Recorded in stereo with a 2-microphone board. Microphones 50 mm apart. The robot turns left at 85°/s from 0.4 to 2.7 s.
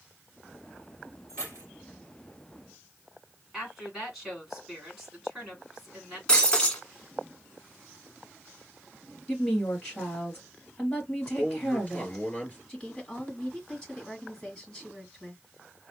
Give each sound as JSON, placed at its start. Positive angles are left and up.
{"t": 1.3, "sound": "keys jangling", "side_deg": 50, "distance_m": 2.5}
{"t": 3.5, "sound": "a woman speaking", "side_deg": -5, "distance_m": 2.0}
{"t": 6.3, "sound": "breaking glass", "side_deg": 20, "distance_m": 1.1}
{"t": 9.3, "sound": "a woman speaking", "side_deg": 15, "distance_m": 3.0}
{"t": 11.4, "sound": "a man speaking", "side_deg": 25, "distance_m": 3.0}
{"t": 12.7, "sound": "a woman speaking", "side_deg": 15, "distance_m": 1.8}